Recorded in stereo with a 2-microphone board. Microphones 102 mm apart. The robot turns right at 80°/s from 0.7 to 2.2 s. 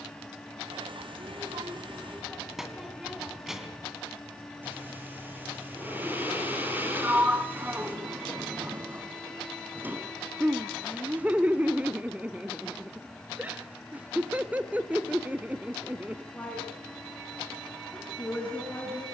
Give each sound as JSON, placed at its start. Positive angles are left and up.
{"t": 1.1, "sound": "a child speaking", "azimuth_deg": -90, "distance_m": 2.0}
{"t": 4.6, "sound": "breathing", "side_deg": -20, "distance_m": 5.5}
{"t": 7.0, "sound": "a sliding door", "side_deg": -20, "distance_m": 1.5}
{"t": 10.4, "sound": "laughter", "side_deg": -15, "distance_m": 1.1}
{"t": 16.3, "sound": "a woman speaking", "side_deg": 15, "distance_m": 4.5}